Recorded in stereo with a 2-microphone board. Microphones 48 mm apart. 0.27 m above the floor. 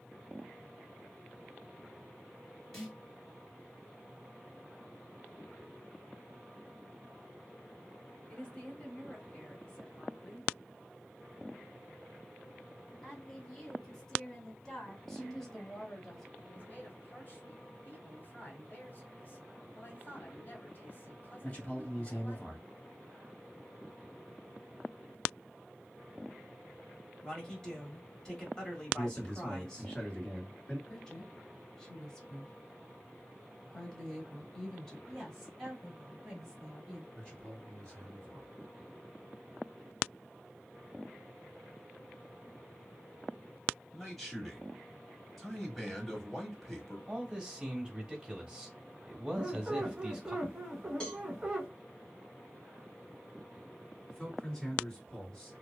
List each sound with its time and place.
2.7 s a snare drum: 10° left (ahead or behind), 2 m
8.3 s a woman speaking: 15° left (ahead or behind), 1.2 m
13.0 s a woman speaking: 10° left (ahead or behind), 2 m
15.1 s a woman speaking: 10° left (ahead or behind), 0.9 m
16.4 s a man speaking: 40° left (ahead or behind), 1.5 m
21.4 s a man speaking: 25° left (ahead or behind), 1.2 m
27.2 s a man speaking: 10° left (ahead or behind), 1.1 m
28.9 s a man speaking: 15° left (ahead or behind), 1.9 m
30.9 s a woman speaking: 10° left (ahead or behind), 0.9 m
35.1 s a woman speaking: 5° left (ahead or behind), 1.1 m
37.1 s a man speaking: 15° left (ahead or behind), 1.7 m
43.9 s a man speaking: centre (ahead or behind), 1.3 m
47.1 s a man speaking: 20° right (ahead or behind), 1.0 m
49.4 s a squeak: 15° right (ahead or behind), 1.1 m
51.0 s a cowbell: 20° left (ahead or behind), 1.5 m
54.1 s a man speaking: 15° left (ahead or behind), 2.0 m